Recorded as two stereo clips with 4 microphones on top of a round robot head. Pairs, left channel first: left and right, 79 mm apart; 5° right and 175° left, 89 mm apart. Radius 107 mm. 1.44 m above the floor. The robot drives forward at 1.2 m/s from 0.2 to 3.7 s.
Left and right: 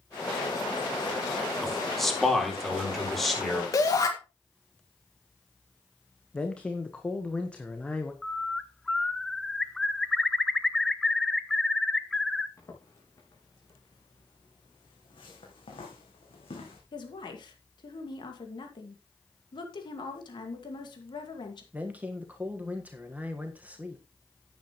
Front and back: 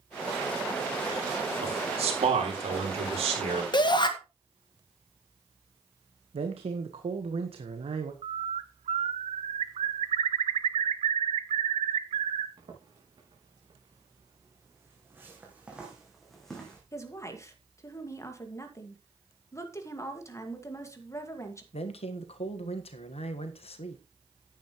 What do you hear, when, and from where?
1.6 s a man speaking: 175° left, 3 m; by 3.6 s straight behind, 5.5 m
3.7 s a shout: 35° left, 1.8 m
6.3 s a man speaking: 165° left, 1.3 m
8.2 s a bird: 175° left, 0.7 m
12.6 s footsteps: 145° left, 5 m; by 16.8 s 75° left, 3.5 m
16.9 s a woman speaking: 55° left, 1.9 m
21.7 s a man speaking: 15° right, 1.4 m